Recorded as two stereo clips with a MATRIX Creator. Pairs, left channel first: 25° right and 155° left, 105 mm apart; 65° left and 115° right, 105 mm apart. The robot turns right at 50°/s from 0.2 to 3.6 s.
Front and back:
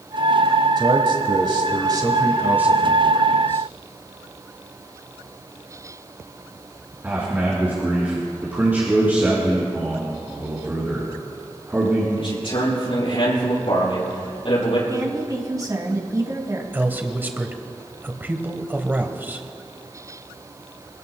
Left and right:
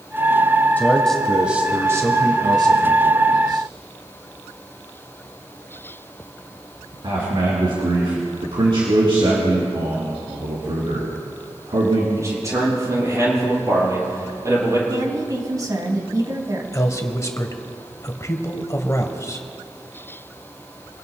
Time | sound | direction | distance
0.8 | a man speaking | 135° left | 1.4 m
7.0 | a man speaking | 130° right | 3.5 m
12.2 | a man speaking | 55° right | 7 m
14.9 | a woman speaking | 155° right | 2.5 m
16.7 | a man speaking | 100° left | 1.4 m